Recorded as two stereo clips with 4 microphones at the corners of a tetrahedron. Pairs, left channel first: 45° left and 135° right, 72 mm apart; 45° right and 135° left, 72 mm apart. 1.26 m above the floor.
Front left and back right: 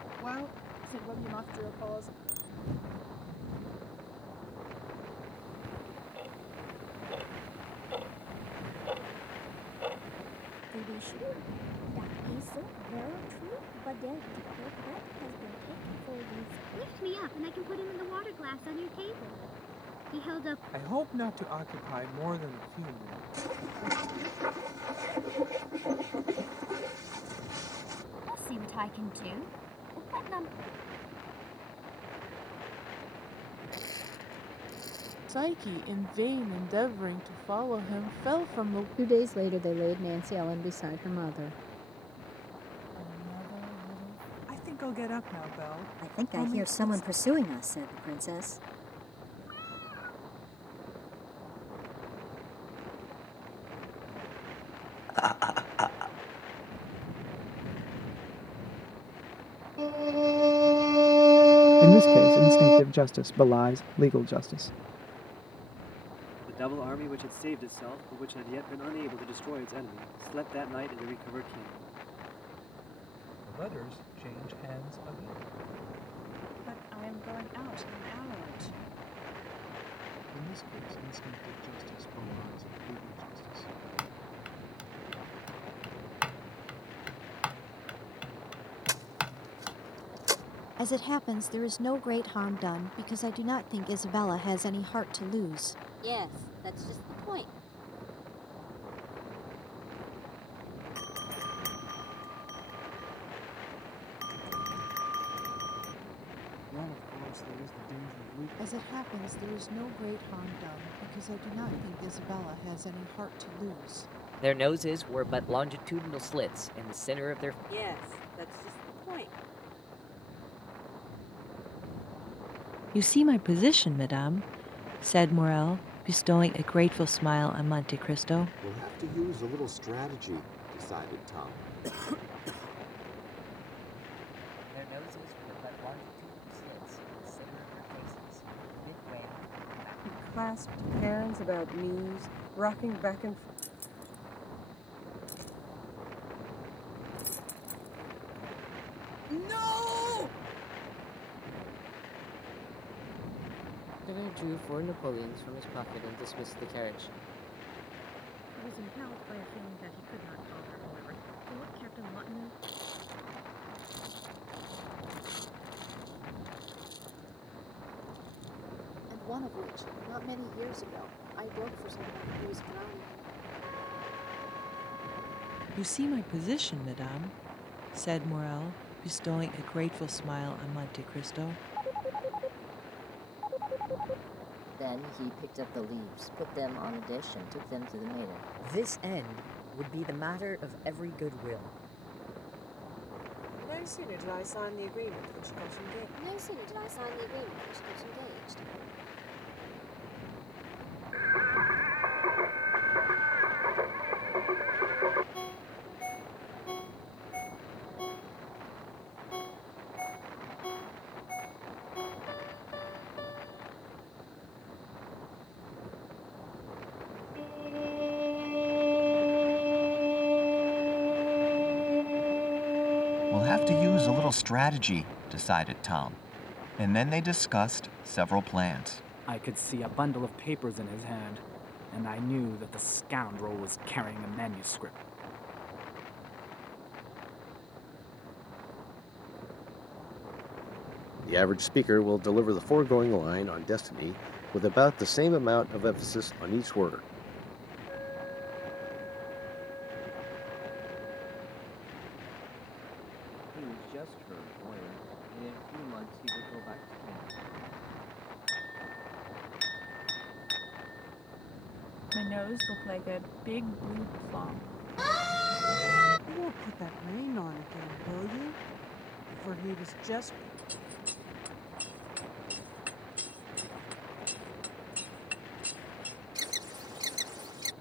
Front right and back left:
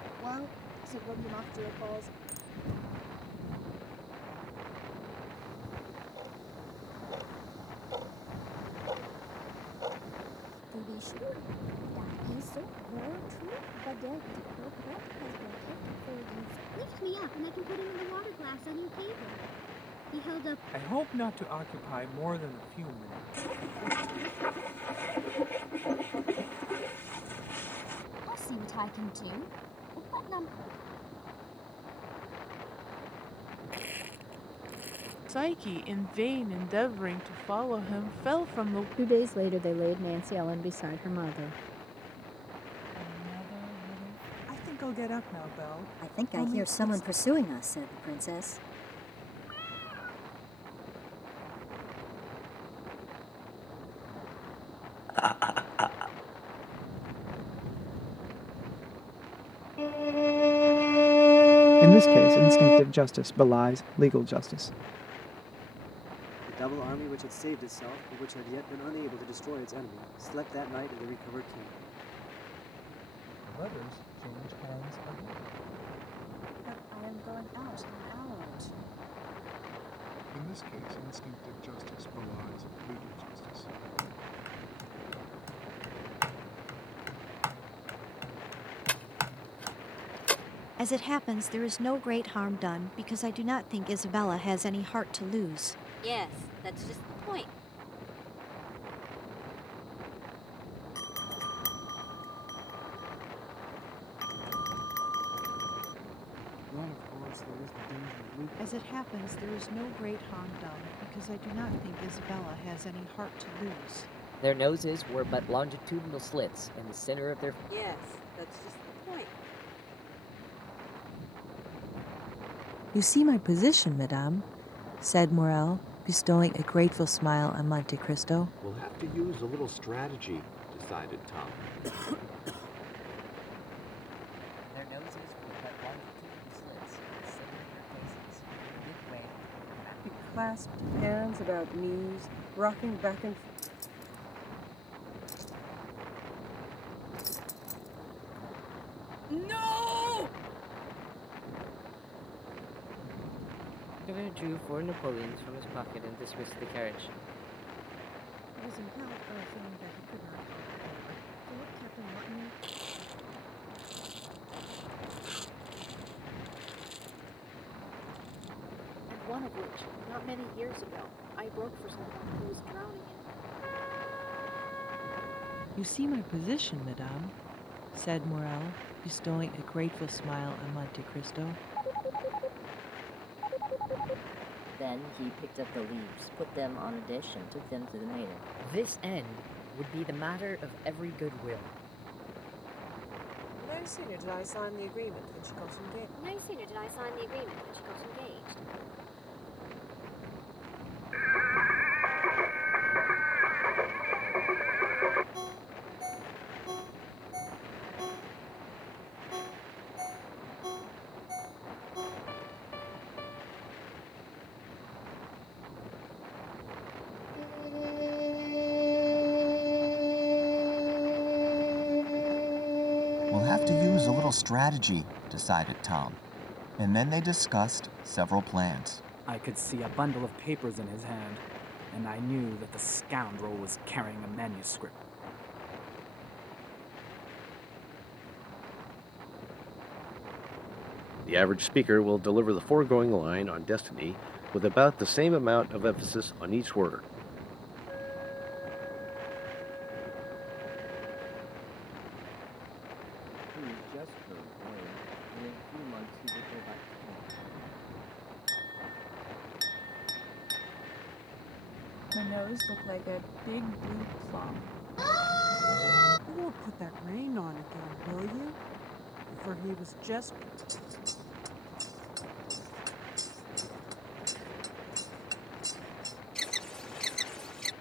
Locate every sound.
0.2 s a woman speaking: 120° left; by 2.1 s 95° left
2.3 s a bicycle bell: 85° right
5.3 s ticking: 160° left
10.7 s a woman speaking: 170° left
16.8 s a woman speaking: 60° right
20.7 s a man speaking: 105° right
23.3 s dishes clattering: 100° right
28.3 s a woman speaking: 65° right
33.7 s crushing: 70° left
35.3 s a woman speaking: 145° right
39.0 s a woman speaking: 175° right
43.0 s a woman speaking: 60° left
44.5 s a woman speaking: 5° right
46.0 s a woman speaking: 90° right
49.5 s a cat meowing: 10° left
55.1 s laughter: 5° left
59.8 s a violin: 100° right
61.8 s a man speaking: 45° left
66.5 s a man speaking: 20° right
73.5 s a man speaking: 30° right
76.7 s a woman speaking: 150° left
80.3 s a man speaking: 45° left
84.0 s typing on a keyboard: 160° left
88.9 s breathing: 115° right
90.8 s a woman speaking: 55° left
96.0 s a woman speaking: 135° right
101.0 s a doorbell: 85° right
106.7 s a man speaking: 90° left
108.6 s a woman speaking: 120° right
114.4 s a man speaking: 50° right
117.7 s a woman speaking: 5° right
122.9 s a woman speaking: 25° right
128.6 s a man speaking: 115° right
131.8 s a cough: straight behind
134.7 s a man speaking: 90° right
140.1 s a woman speaking: 90° left
143.6 s keys jangling: 10° right
149.3 s a shout: 160° right
154.1 s a man speaking: 65° left
158.6 s a woman speaking: 115° left
162.6 s crushing: 55° left
169.1 s a woman speaking: 160° right
173.6 s a flute: 110° right
175.8 s a woman speaking: 65° right
181.8 s a phone ringing: 45° right
184.8 s a man speaking: 165° right
188.6 s a man speaking: 165° right
193.6 s a woman speaking: straight ahead
196.2 s a woman speaking: 160° right
201.1 s singing: 150° right
205.3 s a ringtone: 120° left
212.3 s a piano: 10° left
217.4 s a violin: 70° right
223.3 s a man speaking: 125° left
229.3 s a man speaking: 100° left
241.3 s a man speaking: 65° left
247.9 s a flute: 5° left
253.6 s a man speaking: 120° left
256.3 s a clink: 125° left
262.1 s a woman speaking: 15° right
265.0 s a siren: 40° right; by 266.2 s 55° right
266.3 s a woman speaking: 85° left
270.6 s scissors: 160° left
276.4 s an alarm: 125° right